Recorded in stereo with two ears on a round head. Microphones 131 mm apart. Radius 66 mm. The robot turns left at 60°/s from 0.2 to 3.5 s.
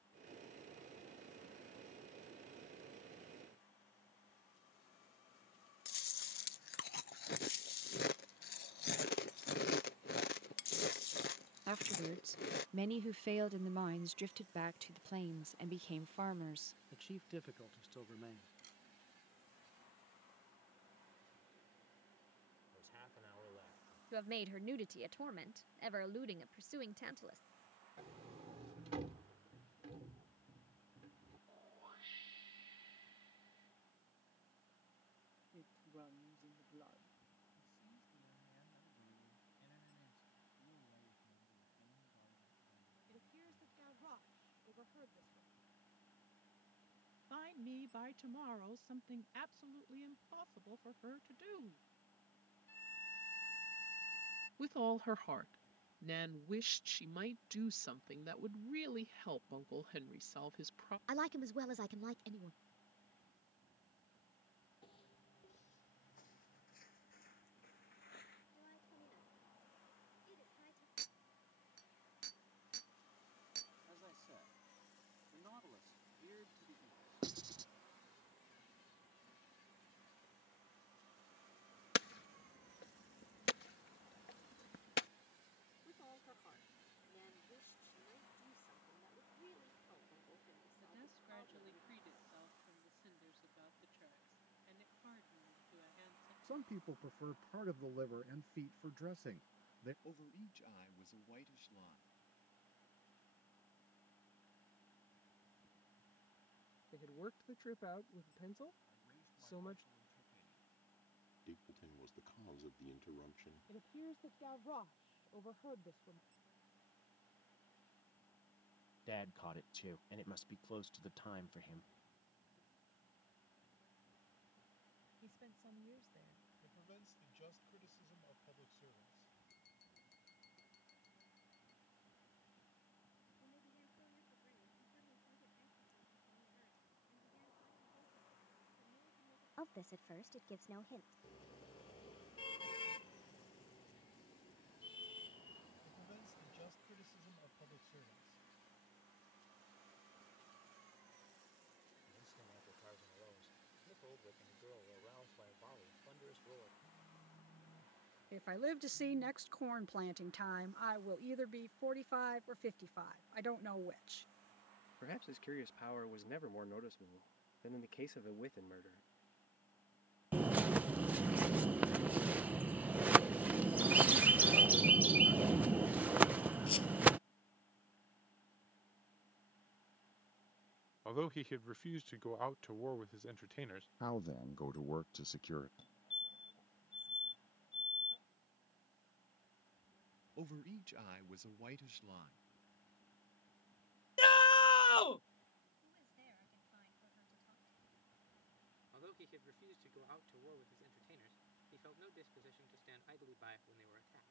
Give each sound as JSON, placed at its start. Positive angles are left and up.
{"t": 5.8, "sound": "chewing", "side_deg": 75}
{"t": 11.7, "sound": "a woman speaking", "side_deg": -40}
{"t": 16.9, "sound": "a man speaking", "side_deg": 0}
{"t": 18.6, "sound": "a camera shutter", "side_deg": -65}
{"t": 22.7, "sound": "a man speaking", "side_deg": -15}
{"t": 24.1, "sound": "a woman speaking", "side_deg": -60}
{"t": 28.0, "sound": "a sliding door", "side_deg": -40}
{"t": 31.5, "sound": "a whoosh", "side_deg": -30}
{"t": 35.5, "sound": "a woman speaking", "side_deg": -20}
{"t": 37.6, "sound": "a man speaking", "side_deg": 90}
{"t": 43.1, "sound": "a woman speaking", "side_deg": -65}
{"t": 47.3, "sound": "a woman speaking", "side_deg": -65}
{"t": 52.7, "sound": "a violin", "side_deg": 15}
{"t": 54.6, "sound": "a woman speaking", "side_deg": -70}
{"t": 61.1, "sound": "a woman speaking", "side_deg": -80}
{"t": 64.8, "sound": "footsteps", "side_deg": 35}
{"t": 68.5, "sound": "a woman speaking", "side_deg": 55}
{"t": 71.0, "sound": "a clink", "side_deg": -60}
{"t": 73.9, "sound": "a man speaking", "side_deg": -25}
{"t": 77.2, "sound": "writing", "side_deg": -30}
{"t": 82.0, "sound": "hammering", "side_deg": 85}
{"t": 85.8, "sound": "a woman speaking", "side_deg": 15}
{"t": 90.8, "sound": "a woman speaking", "side_deg": -75}
{"t": 96.4, "sound": "a man speaking", "side_deg": -75}
{"t": 100.0, "sound": "a man speaking", "side_deg": 50}
{"t": 106.9, "sound": "a woman speaking", "side_deg": 30}
{"t": 108.9, "sound": "a man speaking", "side_deg": 15}
{"t": 111.5, "sound": "a man speaking", "side_deg": 55}
{"t": 113.7, "sound": "a woman speaking", "side_deg": 40}
{"t": 119.1, "sound": "a man speaking", "side_deg": 30}
{"t": 125.2, "sound": "a woman speaking", "side_deg": -85}
{"t": 126.6, "sound": "a man speaking", "side_deg": 55}
{"t": 129.5, "sound": "tapping", "side_deg": 80}
{"t": 133.4, "sound": "a woman speaking", "side_deg": 55}
{"t": 139.6, "sound": "a woman speaking", "side_deg": 20}
{"t": 141.2, "sound": "a car horn", "side_deg": 35}
{"t": 145.8, "sound": "a man speaking", "side_deg": 60}
{"t": 152.1, "sound": "a man speaking", "side_deg": 0}
{"t": 156.8, "sound": "a phone buzzing", "side_deg": 75}
{"t": 158.3, "sound": "a woman speaking", "side_deg": -70}
{"t": 165.0, "sound": "a man speaking", "side_deg": 65}
{"t": 170.3, "sound": "a bird", "side_deg": -10}
{"t": 176.7, "sound": "a squeak", "side_deg": 40}
{"t": 181.1, "sound": "a man speaking", "side_deg": 5}
{"t": 184.0, "sound": "a man speaking", "side_deg": 30}
{"t": 185.8, "sound": "a fire alarm", "side_deg": 30}
{"t": 190.4, "sound": "a man speaking", "side_deg": -60}
{"t": 194.2, "sound": "a scream", "side_deg": 35}
{"t": 195.8, "sound": "a woman speaking", "side_deg": -65}
{"t": 198.9, "sound": "a man speaking", "side_deg": -80}